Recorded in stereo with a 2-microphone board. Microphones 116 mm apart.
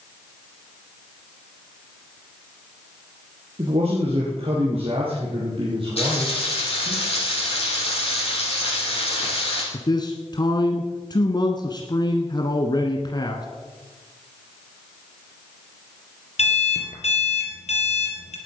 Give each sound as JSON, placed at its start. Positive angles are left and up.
{"t": 3.6, "sound": "a man speaking", "side_deg": -60, "distance_m": 3.0}
{"t": 6.0, "sound": "frying", "side_deg": 60, "distance_m": 6.5}
{"t": 9.7, "sound": "a man speaking", "side_deg": 40, "distance_m": 1.3}
{"t": 16.4, "sound": "an alarm clock", "side_deg": 70, "distance_m": 2.5}